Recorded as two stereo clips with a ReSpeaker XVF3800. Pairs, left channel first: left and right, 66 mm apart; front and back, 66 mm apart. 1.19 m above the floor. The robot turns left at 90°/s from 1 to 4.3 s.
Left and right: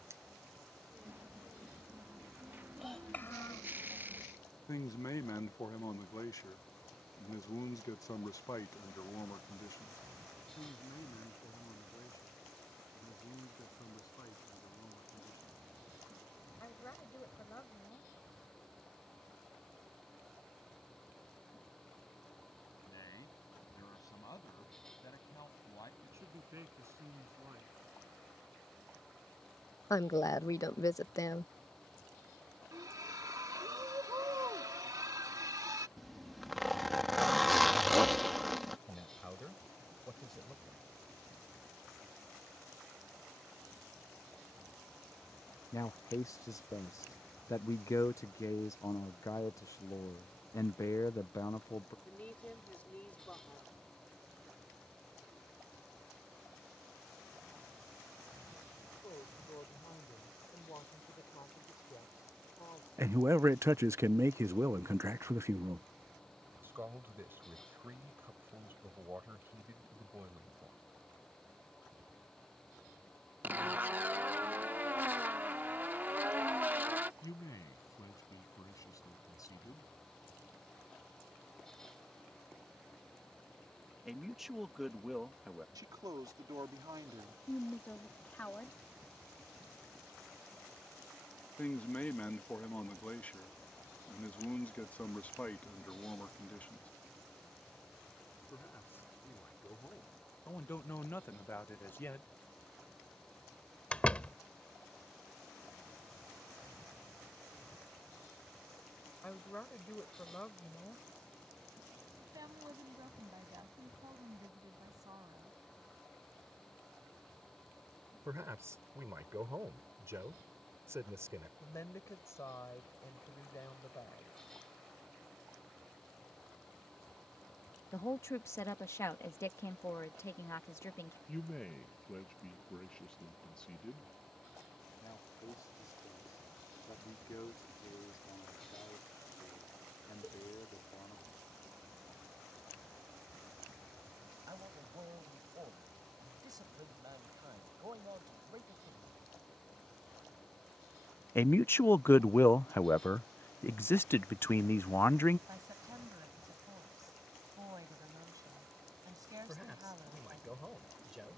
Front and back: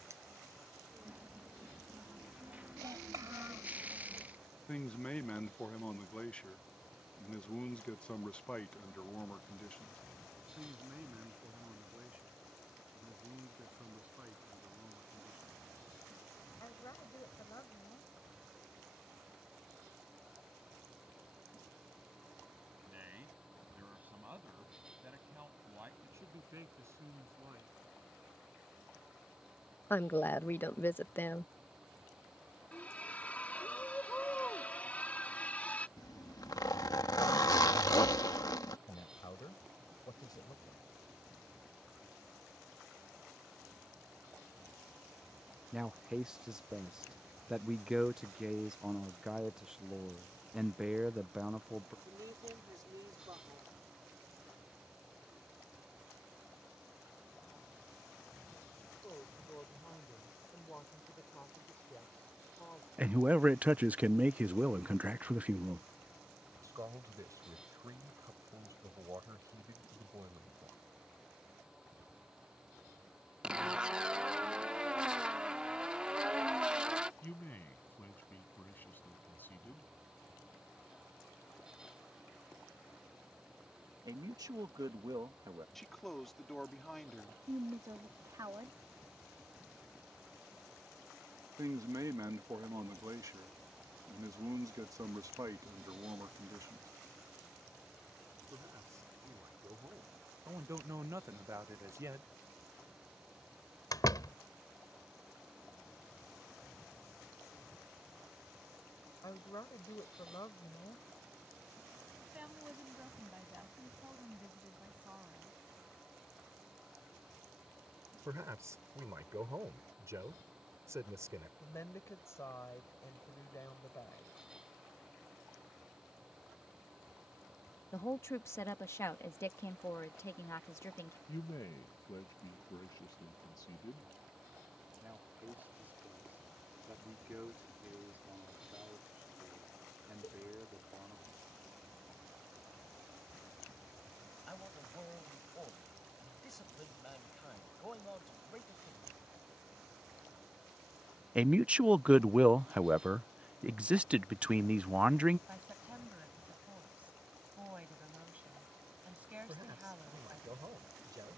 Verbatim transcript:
Things may mend for him on the glacier, and his wounds get some respite under warmer conditions. Things may mend for him on the glacier, and his wounds get some respite under warmer conditions. I'd rather do it for love, you know? Nay, there are some others that account why it should be baked as soon as life. I'm glad we don't visit them. And that powder, what does it look like? Now haste is best, that we go to gaze on our Gaetish lord, and bear the bountiful... To meet him his knees buckle. Close the door behind him, and walking to the top of the steps, pause. And whoever it touches can make his will and contract for the funeral. Scald this with three cupfuls of water heated to the boiling point. You may, pledge be graciously conceded. A mutual goodwill, however. She closed the door behind her. You miserable coward. Things may mend for him on the glacier, and his wounds get some respite under warmer conditions. Perhaps he might go home. No one don't know nothing about it as yet. I would rather do it for love, you know. The family wasn't broken by death and seldom visited by sorrow. Perhaps we might go home, Joe, said Miss Skinner. The mendicant sighed and threw down the bag. The whole troop set up a shout as Dick came forward, taking off his dripping... You may, pledge be graciously conceded. Now haste is best, that we go to gaze on our Gaetish lord, and bear the bountiful... I want a world in order, and disciplined mankind going on to greater things. A mutual goodwill, however, existed between these wandering... By September it was a corpse, void of emotion, and scarcely hallowed. Perhaps we might go home, Joe,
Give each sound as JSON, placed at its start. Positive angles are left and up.
{"t": 0.1, "sound": "cutlery clinking", "azimuth_deg": -135}
{"t": 2.8, "sound": "a child speaking", "azimuth_deg": -170}
{"t": 4.7, "sound": "a man speaking", "azimuth_deg": 70}
{"t": 10.6, "sound": "a man speaking", "azimuth_deg": 115}
{"t": 16.6, "sound": "a woman speaking", "azimuth_deg": 35}
{"t": 22.9, "sound": "a man speaking", "azimuth_deg": 115}
{"t": 26.0, "sound": "a man speaking", "azimuth_deg": -135}
{"t": 29.9, "sound": "a woman speaking", "azimuth_deg": 60}
{"t": 32.7, "sound": "a splash", "azimuth_deg": -65}
{"t": 36.0, "sound": "a zipper", "azimuth_deg": 0}
{"t": 38.9, "sound": "a man speaking", "azimuth_deg": 5}
{"t": 45.7, "sound": "a man speaking", "azimuth_deg": 105}
{"t": 52.0, "sound": "a woman speaking", "azimuth_deg": 155}
{"t": 58.8, "sound": "a man speaking", "azimuth_deg": 70}
{"t": 63.0, "sound": "a man speaking", "azimuth_deg": -115}
{"t": 66.6, "sound": "a man speaking", "azimuth_deg": -145}
{"t": 73.4, "sound": "a zipper", "azimuth_deg": -115}
{"t": 77.2, "sound": "a man speaking", "azimuth_deg": 60}
{"t": 84.0, "sound": "a man speaking", "azimuth_deg": -175}
{"t": 85.8, "sound": "a man speaking", "azimuth_deg": -85}
{"t": 87.5, "sound": "a woman speaking", "azimuth_deg": 155}
{"t": 91.6, "sound": "a man speaking", "azimuth_deg": 155}
{"t": 98.5, "sound": "a man speaking", "azimuth_deg": 145}
{"t": 100.5, "sound": "a man speaking", "azimuth_deg": 145}
{"t": 103.9, "sound": "a door slam", "azimuth_deg": 20}
{"t": 109.2, "sound": "a woman speaking", "azimuth_deg": 20}
{"t": 112.2, "sound": "a woman speaking", "azimuth_deg": -110}
{"t": 118.2, "sound": "a man speaking", "azimuth_deg": -135}
{"t": 121.6, "sound": "a woman speaking", "azimuth_deg": 45}
{"t": 127.9, "sound": "a woman speaking", "azimuth_deg": 45}
{"t": 131.3, "sound": "a man speaking", "azimuth_deg": 15}
{"t": 135.0, "sound": "a man speaking", "azimuth_deg": 120}
{"t": 140.2, "sound": "a cowbell", "azimuth_deg": 10}
{"t": 144.5, "sound": "a man speaking", "azimuth_deg": -85}
{"t": 151.3, "sound": "a man speaking", "azimuth_deg": 120}
{"t": 155.5, "sound": "a woman speaking", "azimuth_deg": -110}
{"t": 159.5, "sound": "a man speaking", "azimuth_deg": -170}